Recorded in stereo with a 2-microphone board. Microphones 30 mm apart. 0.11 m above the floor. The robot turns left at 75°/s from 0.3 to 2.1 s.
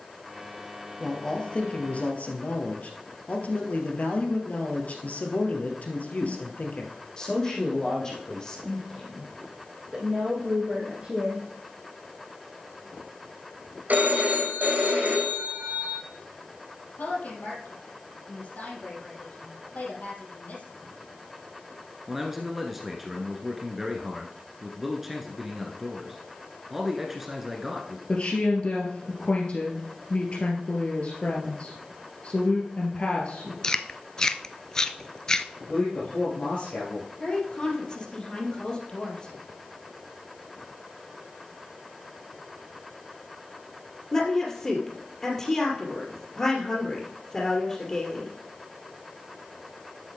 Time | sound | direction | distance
1.0 | a man speaking | 175° left | 2 m
7.2 | a man speaking | 25° left (ahead or behind) | 4 m
9.9 | a woman speaking | 30° right (ahead or behind) | 4.5 m
13.9 | a phone ringing | 60° right (ahead or behind) | 3.5 m
17.0 | a woman speaking | 65° left (ahead or behind) | 4 m
22.1 | a man speaking | 5° right (ahead or behind) | 1.2 m
28.1 | a woman speaking | 40° left (ahead or behind) | 1.8 m
33.6 | chewing | 20° left (ahead or behind) | 0.5 m
35.6 | a man speaking | 35° left (ahead or behind) | 3.5 m
37.2 | a woman speaking | 30° left (ahead or behind) | 3 m
44.1 | a woman speaking | 15° left (ahead or behind) | 2.5 m